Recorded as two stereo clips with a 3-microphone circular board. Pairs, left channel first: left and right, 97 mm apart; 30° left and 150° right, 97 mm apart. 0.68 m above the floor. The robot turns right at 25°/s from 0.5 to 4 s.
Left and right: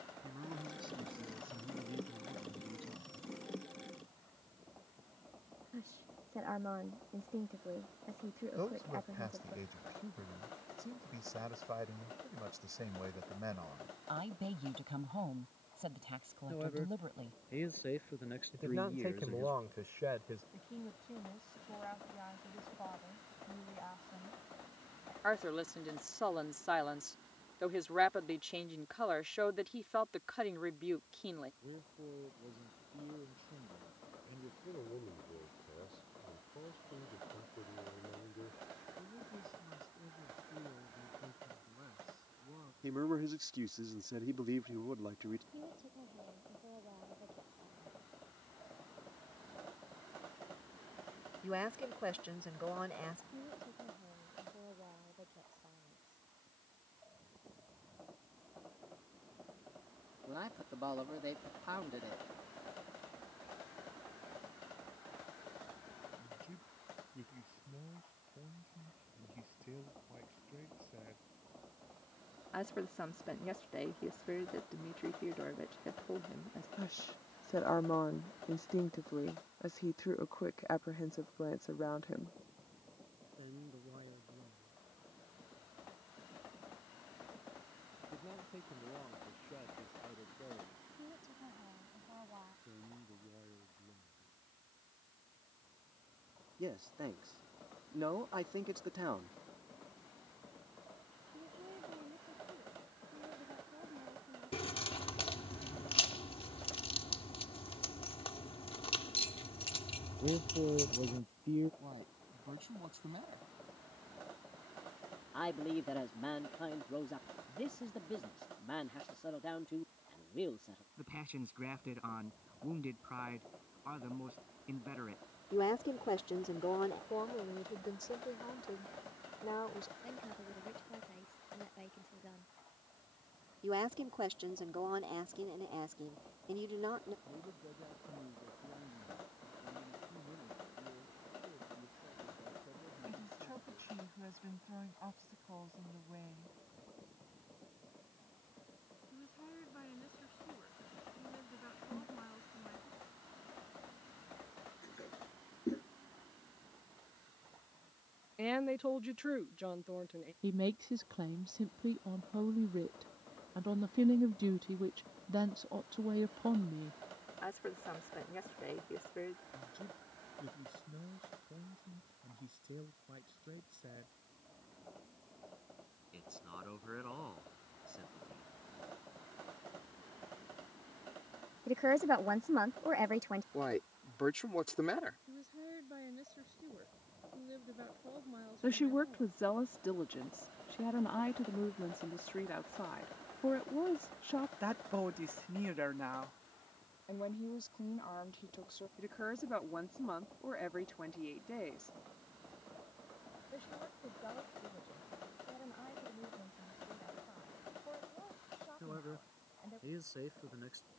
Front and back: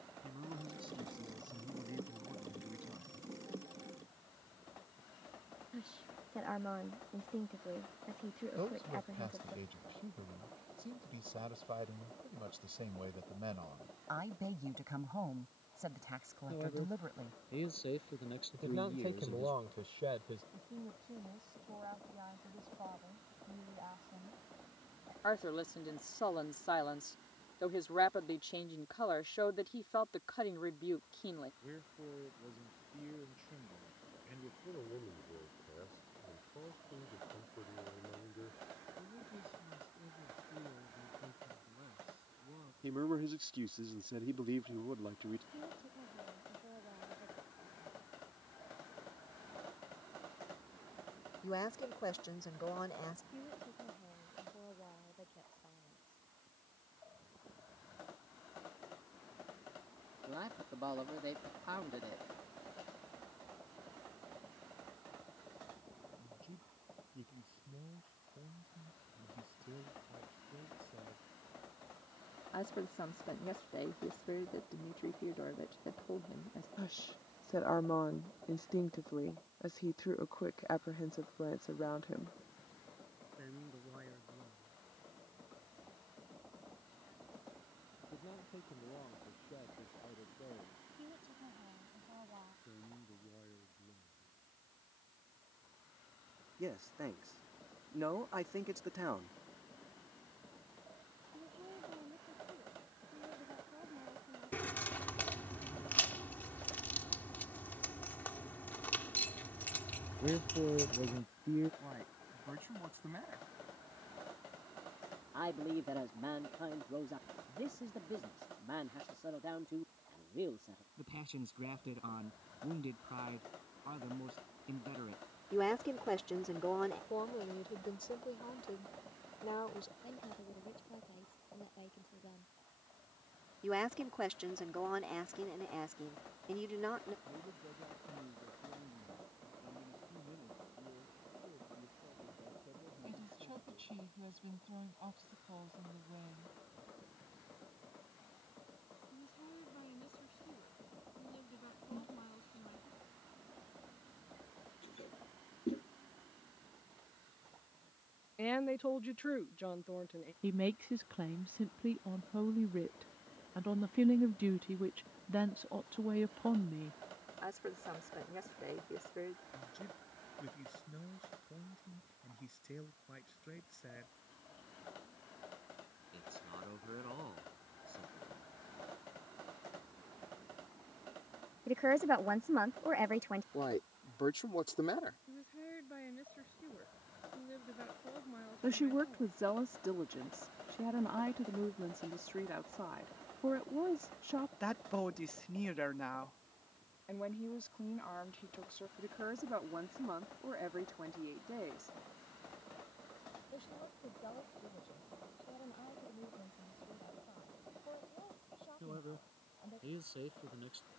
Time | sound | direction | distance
0.2 | a man speaking | 135° right | ?
5.7 | a woman speaking | 80° right | ?
8.6 | a man speaking | 140° right | ?
14.1 | a woman speaking | 95° right | ?
16.5 | a man speaking | 20° left | ?
18.5 | a man speaking | 150° right | ?
20.5 | a woman speaking | 170° left | ?
25.2 | a woman speaking | 5° right | ?
31.6 | a man speaking | 70° right | ?
34.6 | a man speaking | 80° left | ?
39.0 | a man speaking | 140° right | ?
42.8 | a man speaking | 130° right | ?
45.5 | a woman speaking | 125° right | ?
51.4 | a woman speaking | 15° right | ?
53.3 | a woman speaking | 45° right | ?
60.3 | a man speaking | 125° right | ?
66.2 | a man speaking | 165° right | ?
72.5 | a woman speaking | 10° left | ?
76.8 | a woman speaking | 55° left | ?
83.4 | a man speaking | 75° right | ?
88.0 | a man speaking | 5° left | ?
91.0 | a woman speaking | 145° right | ?
92.7 | a man speaking | 35° right | ?
96.6 | a man speaking | 105° right | ?
101.3 | a woman speaking | 100° right | ?
104.5 | keys jangling | 100° left | ?
110.2 | a man speaking | 90° right | ?
111.8 | a man speaking | 80° right | ?
115.3 | a man speaking | 170° left | ?
121.0 | a man speaking | 165° right | ?
125.5 | a woman speaking | 115° left | ?
127.1 | a woman speaking | 50° left | ?
130.0 | a woman speaking | straight ahead | ?
133.6 | a woman speaking | 70° right | ?
137.2 | a man speaking | 130° right | ?
143.0 | a woman speaking | 150° right | ?
149.1 | a woman speaking | 15° left | ?
151.9 | a toilet flushing | 35° left | ?
158.4 | a woman speaking | 25° right | ?
160.4 | a woman speaking | 85° right | ?
167.4 | a woman speaking | 155° left | ?
169.5 | a man speaking | 55° right | ?
176.1 | a man speaking | 170° right | ?
181.7 | a woman speaking | 110° right | ?
183.5 | a man speaking | 10° left | ?
185.3 | a woman speaking | 40° right | ?
188.6 | a woman speaking | 155° left | ?
194.6 | a man speaking | 45° right | ?
197.1 | a woman speaking | 100° left | ?
199.0 | a woman speaking | 170° left | ?
203.5 | a woman speaking | 15° left | ?
208.8 | a man speaking | 145° right | ?